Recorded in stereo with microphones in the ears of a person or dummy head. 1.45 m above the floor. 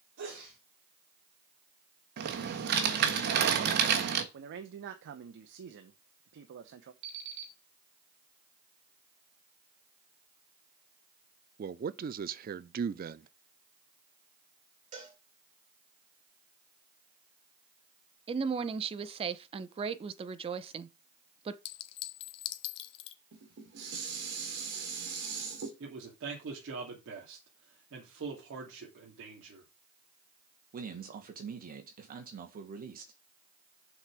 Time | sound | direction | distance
0.2 | a sneeze | 75° right (ahead or behind) | 4.5 m
2.2 | typing on a keyboard | 60° right (ahead or behind) | 1.3 m
4.3 | a man speaking | 65° right (ahead or behind) | 0.9 m
7.0 | an alarm clock | 80° right | 3 m
11.6 | a man speaking | 40° right (ahead or behind) | 0.5 m
14.9 | a cowbell | 45° right (ahead or behind) | 3 m
18.3 | a woman speaking | 25° right (ahead or behind) | 0.9 m
21.6 | a clink | 35° left (ahead or behind) | 1.4 m
23.3 | dishes clattering | 65° right (ahead or behind) | 2.5 m
25.8 | a man speaking | 75° right (ahead or behind) | 2.5 m
30.7 | a man speaking | 50° right (ahead or behind) | 1.8 m